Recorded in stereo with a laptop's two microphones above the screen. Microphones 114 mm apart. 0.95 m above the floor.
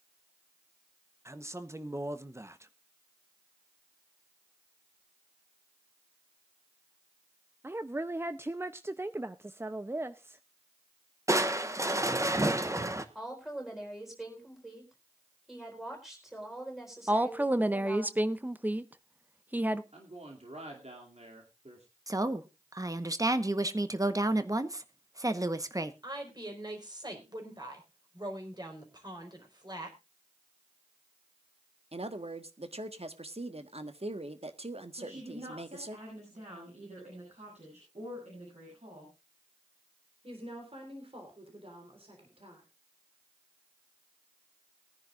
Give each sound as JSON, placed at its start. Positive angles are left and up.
{"t": 1.2, "sound": "a man speaking", "side_deg": -25, "distance_m": 0.8}
{"t": 7.6, "sound": "a woman speaking", "side_deg": -20, "distance_m": 0.6}
{"t": 11.3, "sound": "crushing", "side_deg": -25, "distance_m": 1.0}
{"t": 13.2, "sound": "a woman speaking", "side_deg": 0, "distance_m": 4.0}
{"t": 17.1, "sound": "a woman speaking", "side_deg": -15, "distance_m": 0.6}
{"t": 19.9, "sound": "a man speaking", "side_deg": -65, "distance_m": 2.5}
{"t": 22.1, "sound": "a woman speaking", "side_deg": -30, "distance_m": 0.9}
{"t": 26.0, "sound": "a woman speaking", "side_deg": -35, "distance_m": 4.5}
{"t": 31.9, "sound": "a woman speaking", "side_deg": -60, "distance_m": 1.4}
{"t": 35.0, "sound": "a woman speaking", "side_deg": -75, "distance_m": 8.0}
{"t": 40.2, "sound": "a woman speaking", "side_deg": -55, "distance_m": 3.5}